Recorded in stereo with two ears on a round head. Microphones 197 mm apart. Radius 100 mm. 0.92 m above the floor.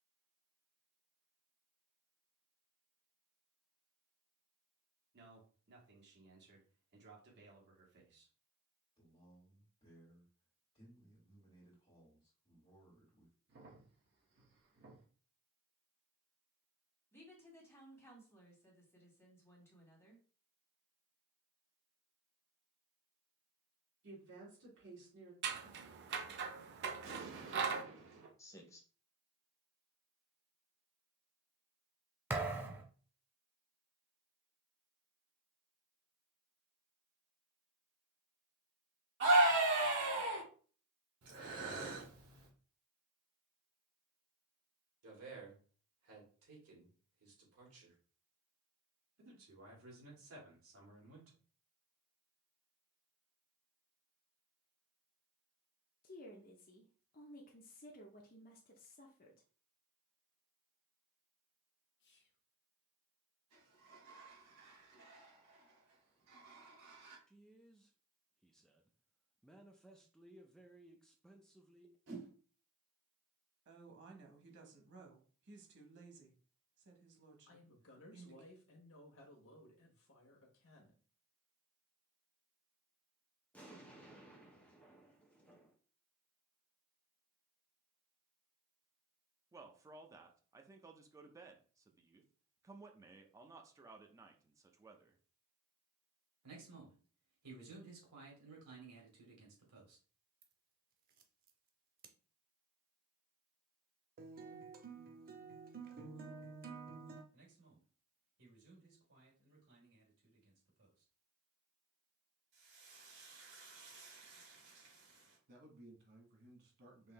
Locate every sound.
5.1 s a man speaking: 55° right (ahead or behind), 2 m
9.0 s a man speaking: 30° left (ahead or behind), 2 m
13.5 s a crack: 50° right (ahead or behind), 1.5 m
17.1 s a woman speaking: 10° left (ahead or behind), 2 m
24.0 s a woman speaking: 60° right (ahead or behind), 3 m
25.4 s scissors: 50° right (ahead or behind), 0.6 m
27.0 s an explosion: 65° right (ahead or behind), 1.5 m
28.4 s a man speaking: 15° left (ahead or behind), 0.7 m
32.3 s a thud: 10° right (ahead or behind), 0.8 m
39.2 s a scream: 60° right (ahead or behind), 2 m
41.2 s breathing: 75° right (ahead or behind), 3.5 m
45.0 s a man speaking: 80° right, 3 m
49.2 s a man speaking: 70° right (ahead or behind), 2.5 m
56.0 s a woman speaking: 40° left (ahead or behind), 0.7 m
62.0 s whispering: 55° left (ahead or behind), 1.3 m
63.5 s a sliding door: 80° right, 3 m
67.3 s a man speaking: 5° left (ahead or behind), 0.5 m
72.1 s a whoosh: 75° right (ahead or behind), 3.5 m
73.7 s a woman speaking: 50° right (ahead or behind), 1.1 m
77.5 s a woman speaking: 70° left (ahead or behind), 1.1 m
83.5 s an explosion: 5° left (ahead or behind), 1.1 m
89.5 s a man speaking: 15° right (ahead or behind), 0.7 m
96.4 s a man speaking: 80° right, 2.5 m
100.4 s scissors: 40° right (ahead or behind), 0.8 m
104.2 s a guitar: 40° right (ahead or behind), 0.7 m
107.3 s a man speaking: 75° right (ahead or behind), 3.5 m
112.5 s frying: 75° right (ahead or behind), 3.5 m
115.5 s a man speaking: 45° right (ahead or behind), 1.4 m